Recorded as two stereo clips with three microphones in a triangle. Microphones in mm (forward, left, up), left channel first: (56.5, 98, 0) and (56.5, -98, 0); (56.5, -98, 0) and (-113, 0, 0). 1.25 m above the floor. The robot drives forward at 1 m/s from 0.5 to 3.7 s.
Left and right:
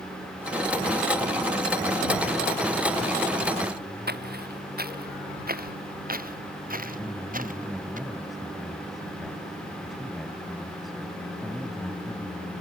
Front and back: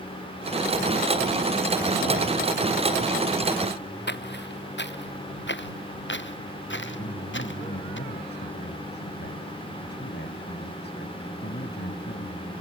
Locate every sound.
4.1 s footsteps: 55° right; by 8.0 s 45° right
7.0 s a man speaking: straight ahead